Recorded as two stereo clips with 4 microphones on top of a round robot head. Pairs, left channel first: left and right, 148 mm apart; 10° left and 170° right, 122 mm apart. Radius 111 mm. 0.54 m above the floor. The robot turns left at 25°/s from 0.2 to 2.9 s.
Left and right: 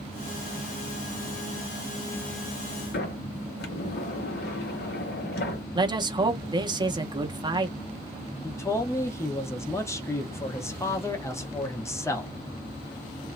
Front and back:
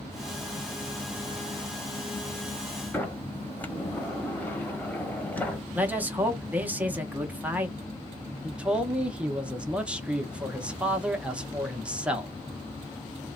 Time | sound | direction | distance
2.9 | a sliding door | 85° left | 0.8 m
5.8 | a man speaking | 110° right | 0.7 m
8.4 | a man speaking | 125° left | 0.7 m